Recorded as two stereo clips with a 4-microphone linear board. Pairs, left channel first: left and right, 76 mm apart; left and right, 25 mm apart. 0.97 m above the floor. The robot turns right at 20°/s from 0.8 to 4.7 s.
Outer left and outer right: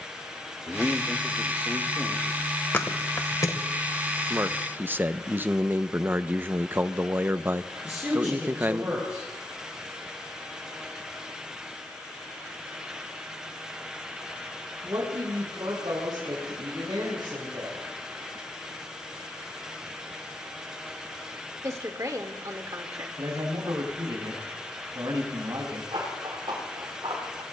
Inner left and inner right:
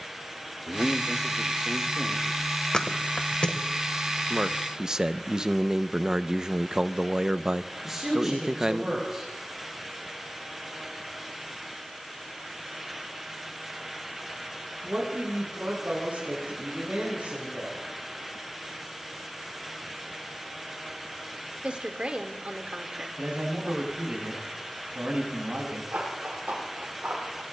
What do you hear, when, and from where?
0.7 s a man speaking: 10° left (ahead or behind), 1.3 m; by 2.3 s 35° left (ahead or behind), 1.3 m
2.7 s a thud: 30° left (ahead or behind), 1.2 m; by 3.6 s 45° left (ahead or behind), 1.2 m
4.3 s a man speaking: 35° right (ahead or behind), 0.5 m; by 8.8 s 25° right (ahead or behind), 0.5 m
7.8 s a man speaking: 20° right (ahead or behind), 5.5 m
14.8 s a woman speaking: 60° right (ahead or behind), 5 m
21.6 s a woman speaking: 45° right (ahead or behind), 1.6 m
23.2 s a man speaking: 60° right (ahead or behind), 6.5 m
25.9 s running footsteps: 75° right (ahead or behind), 6.5 m; by 27.4 s 80° right, 7 m